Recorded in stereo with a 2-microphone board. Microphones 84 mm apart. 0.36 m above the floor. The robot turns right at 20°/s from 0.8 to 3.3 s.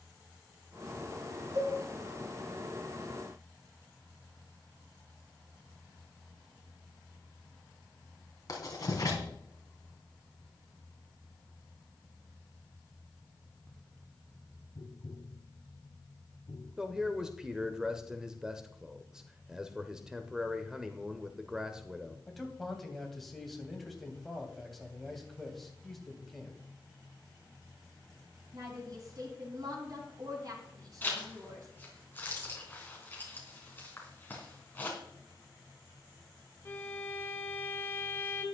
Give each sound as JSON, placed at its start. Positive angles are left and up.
{"t": 1.6, "sound": "a cowbell", "side_deg": -65, "distance_m": 4.0}
{"t": 8.5, "sound": "writing", "side_deg": 45, "distance_m": 3.0}
{"t": 14.8, "sound": "tapping", "side_deg": 40, "distance_m": 3.0}
{"t": 16.8, "sound": "a man speaking", "side_deg": -5, "distance_m": 0.9}
{"t": 22.3, "sound": "a man speaking", "side_deg": 0, "distance_m": 2.5}
{"t": 28.5, "sound": "a woman speaking", "side_deg": -50, "distance_m": 4.0}
{"t": 31.0, "sound": "a zipper", "side_deg": 25, "distance_m": 3.5}
{"t": 36.6, "sound": "a violin", "side_deg": 25, "distance_m": 1.6}